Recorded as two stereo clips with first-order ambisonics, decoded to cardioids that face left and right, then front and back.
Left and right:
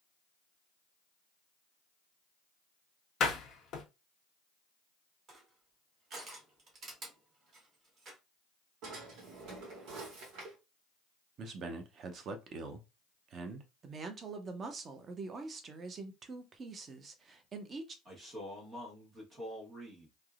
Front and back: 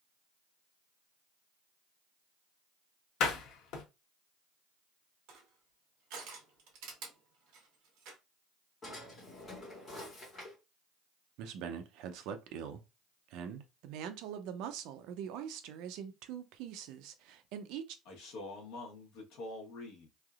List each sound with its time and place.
3.2 s a door slam: 35° left, 0.8 m
5.3 s crushing: 150° right, 1.3 m
8.8 s a drawer: 65° right, 1.5 m
11.4 s a man speaking: 145° right, 0.6 m
13.8 s a woman speaking: 155° right, 0.5 m
18.1 s a man speaking: 25° right, 1.2 m